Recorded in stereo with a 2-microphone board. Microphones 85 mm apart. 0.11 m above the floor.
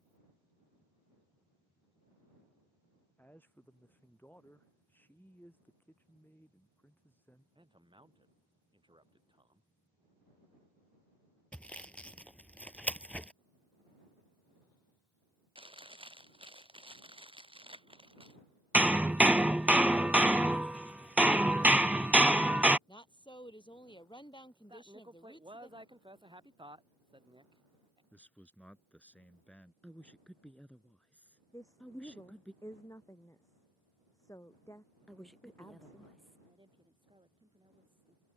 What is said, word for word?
As for the missing daughter, she is the kitchen maid in Princess Zen... And a mountain, interrupted Tom. Not so, it is only a rundown condition of the roots was, of the... I confess, a happy thought, said Nick. This was not the same band. I wish it could be otherwise. This I wish it could be... is nothingness. So death... I wish it could be otherwise.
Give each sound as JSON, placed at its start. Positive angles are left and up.
{"t": 3.2, "sound": "a man speaking", "side_deg": 25}
{"t": 7.5, "sound": "a man speaking", "side_deg": -70}
{"t": 11.5, "sound": "sawing", "side_deg": 15}
{"t": 15.6, "sound": "chewing", "side_deg": -85}
{"t": 18.7, "sound": "hammering", "side_deg": -15}
{"t": 22.9, "sound": "a woman speaking", "side_deg": 65}
{"t": 24.7, "sound": "a man speaking", "side_deg": -70}
{"t": 28.1, "sound": "a man speaking", "side_deg": 15}
{"t": 29.8, "sound": "a woman speaking", "side_deg": 15}
{"t": 31.5, "sound": "a woman speaking", "side_deg": 35}
{"t": 35.1, "sound": "a woman speaking", "side_deg": 5}
{"t": 36.5, "sound": "a woman speaking", "side_deg": -70}